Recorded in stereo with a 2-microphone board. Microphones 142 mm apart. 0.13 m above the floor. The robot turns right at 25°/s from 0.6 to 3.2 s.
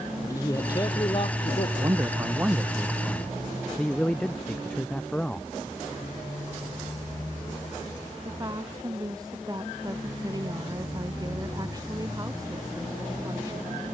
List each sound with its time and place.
0.2 s a man speaking: 25° left (ahead or behind); by 1.7 s 50° left (ahead or behind)
1.8 s a man speaking: 30° right; by 5.5 s 5° left
8.2 s a woman speaking: 25° right (ahead or behind)